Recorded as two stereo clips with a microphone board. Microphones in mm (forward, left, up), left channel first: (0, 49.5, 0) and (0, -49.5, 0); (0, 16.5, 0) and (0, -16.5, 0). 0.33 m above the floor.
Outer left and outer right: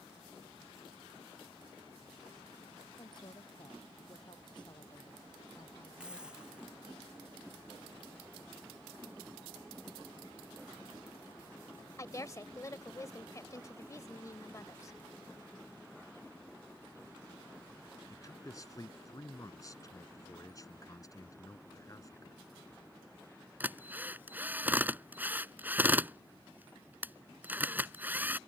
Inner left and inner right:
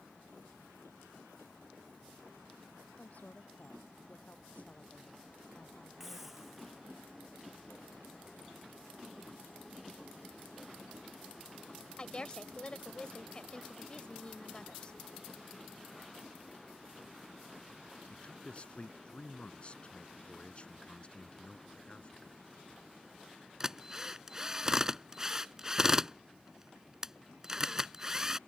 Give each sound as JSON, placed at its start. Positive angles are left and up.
{"t": 3.0, "sound": "a woman speaking", "side_deg": 50}
{"t": 6.0, "sound": "a hiss", "side_deg": -10}
{"t": 12.0, "sound": "a woman speaking", "side_deg": 35}
{"t": 18.1, "sound": "a man speaking", "side_deg": 35}
{"t": 23.6, "sound": "a drill", "side_deg": -20}